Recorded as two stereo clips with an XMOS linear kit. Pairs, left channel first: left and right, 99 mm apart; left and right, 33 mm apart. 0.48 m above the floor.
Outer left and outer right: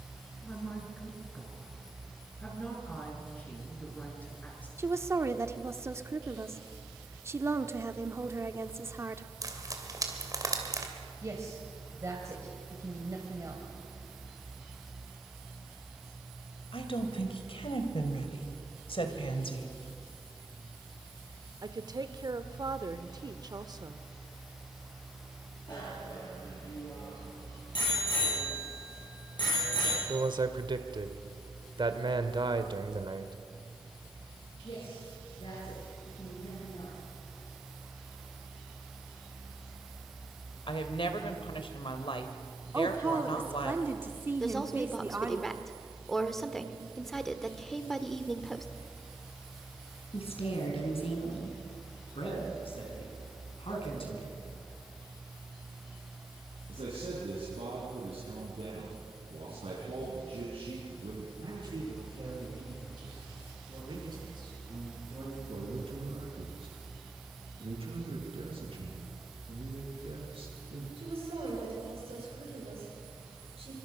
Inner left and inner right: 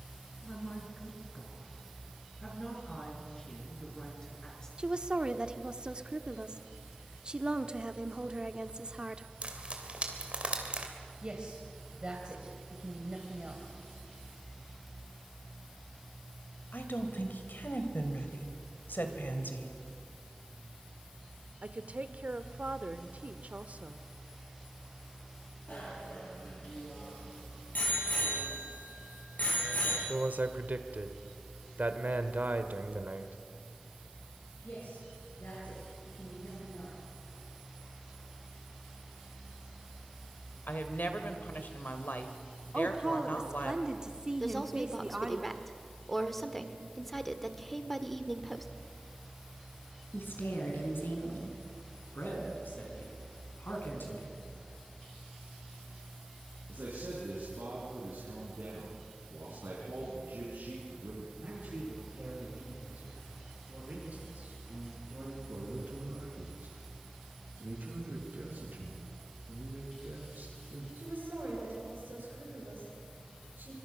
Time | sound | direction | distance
0.4 | a woman speaking | 15° left (ahead or behind) | 5.5 m
4.8 | a woman speaking | 25° right (ahead or behind) | 1.0 m
9.4 | frying | 35° right (ahead or behind) | 2.5 m
11.2 | a woman speaking | 30° right (ahead or behind) | 2.5 m
16.7 | a woman speaking | 65° left (ahead or behind) | 2.5 m
21.6 | a woman speaking | 45° right (ahead or behind) | 1.0 m
25.7 | a bicycle bell | 50° left (ahead or behind) | 8.5 m
30.1 | a man speaking | 50° right (ahead or behind) | 1.5 m
34.6 | a woman speaking | 65° left (ahead or behind) | 7 m
40.7 | a woman speaking | 60° left (ahead or behind) | 2 m
42.7 | a woman speaking | 20° right (ahead or behind) | 1.1 m
44.4 | a woman speaking | 5° left (ahead or behind) | 1.3 m
50.1 | a woman speaking | 75° left (ahead or behind) | 4.5 m
52.1 | a man speaking | 70° left (ahead or behind) | 5 m
56.7 | a man speaking | 75° right (ahead or behind) | 4.5 m
61.4 | a man speaking | 50° right (ahead or behind) | 9.5 m
65.5 | a man speaking | 65° right (ahead or behind) | 8 m
71.0 | a woman speaking | 75° right (ahead or behind) | 9.5 m